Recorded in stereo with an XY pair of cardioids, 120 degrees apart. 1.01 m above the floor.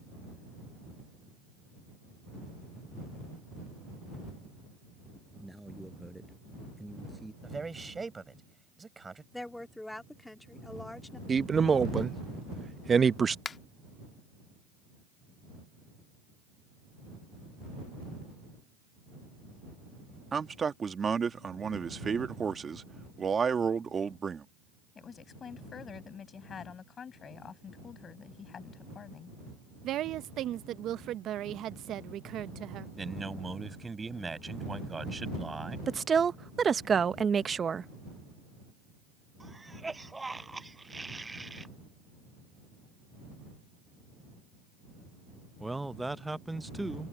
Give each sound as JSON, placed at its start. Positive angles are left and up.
{"t": 5.3, "sound": "a man speaking", "azimuth_deg": -5}
{"t": 7.4, "sound": "a man speaking", "azimuth_deg": -20}
{"t": 9.3, "sound": "a woman speaking", "azimuth_deg": 10}
{"t": 11.3, "sound": "a man speaking", "azimuth_deg": -30}
{"t": 13.4, "sound": "a finger snap", "azimuth_deg": 35}
{"t": 20.3, "sound": "a man speaking", "azimuth_deg": -30}
{"t": 24.9, "sound": "a woman speaking", "azimuth_deg": 40}
{"t": 29.8, "sound": "a woman speaking", "azimuth_deg": -65}
{"t": 33.0, "sound": "a man speaking", "azimuth_deg": -20}
{"t": 35.9, "sound": "a woman speaking", "azimuth_deg": -35}
{"t": 39.4, "sound": "a cough", "azimuth_deg": -15}
{"t": 45.6, "sound": "a man speaking", "azimuth_deg": -5}